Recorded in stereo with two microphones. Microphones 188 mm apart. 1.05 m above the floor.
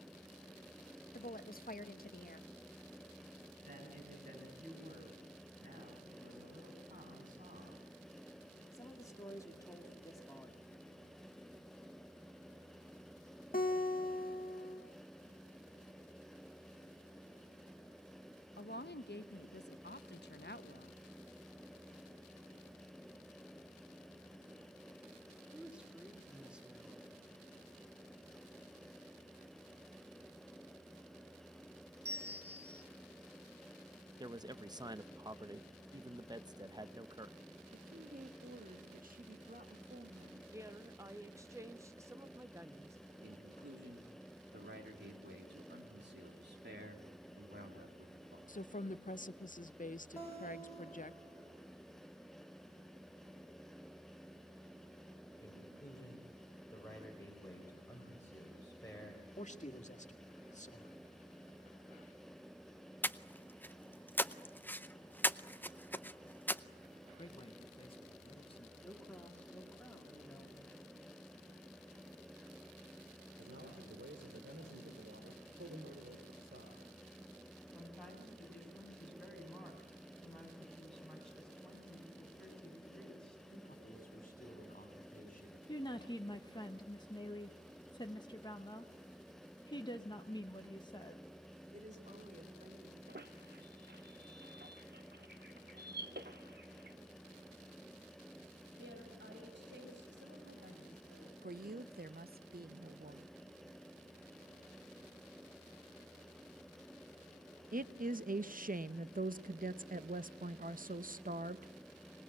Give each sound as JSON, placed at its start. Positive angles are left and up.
{"t": 1.1, "sound": "a woman speaking", "side_deg": 50, "distance_m": 1.2}
{"t": 3.6, "sound": "a man speaking", "side_deg": -45, "distance_m": 7.5}
{"t": 8.7, "sound": "a woman speaking", "side_deg": 15, "distance_m": 2.5}
{"t": 13.5, "sound": "a guitar", "side_deg": 50, "distance_m": 1.6}
{"t": 18.6, "sound": "a woman speaking", "side_deg": 65, "distance_m": 0.8}
{"t": 25.5, "sound": "a woman speaking", "side_deg": -5, "distance_m": 2.5}
{"t": 32.0, "sound": "a bell", "side_deg": -65, "distance_m": 2.0}
{"t": 34.2, "sound": "a man speaking", "side_deg": -20, "distance_m": 0.7}
{"t": 37.7, "sound": "a woman speaking", "side_deg": -50, "distance_m": 1.6}
{"t": 40.5, "sound": "a woman speaking", "side_deg": -15, "distance_m": 0.7}
{"t": 43.2, "sound": "a man speaking", "side_deg": -65, "distance_m": 3.0}
{"t": 48.5, "sound": "a woman speaking", "side_deg": 45, "distance_m": 0.5}
{"t": 50.2, "sound": "a guitar", "side_deg": 15, "distance_m": 6.5}
{"t": 55.4, "sound": "a man speaking", "side_deg": 15, "distance_m": 4.0}
{"t": 59.4, "sound": "a man speaking", "side_deg": 40, "distance_m": 1.9}
{"t": 63.0, "sound": "breathing", "side_deg": 10, "distance_m": 0.6}
{"t": 67.2, "sound": "a man speaking", "side_deg": 30, "distance_m": 1.1}
{"t": 68.8, "sound": "a woman speaking", "side_deg": 10, "distance_m": 2.5}
{"t": 73.4, "sound": "a man speaking", "side_deg": -85, "distance_m": 3.0}
{"t": 77.7, "sound": "a woman speaking", "side_deg": 5, "distance_m": 6.5}
{"t": 83.5, "sound": "a man speaking", "side_deg": 45, "distance_m": 4.5}
{"t": 85.7, "sound": "a woman speaking", "side_deg": 25, "distance_m": 1.1}
{"t": 91.7, "sound": "a woman speaking", "side_deg": -40, "distance_m": 4.0}
{"t": 93.1, "sound": "a squeak", "side_deg": -60, "distance_m": 1.0}
{"t": 98.8, "sound": "a woman speaking", "side_deg": -75, "distance_m": 6.0}
{"t": 101.4, "sound": "a woman speaking", "side_deg": -55, "distance_m": 0.6}
{"t": 107.7, "sound": "a woman speaking", "side_deg": -50, "distance_m": 0.7}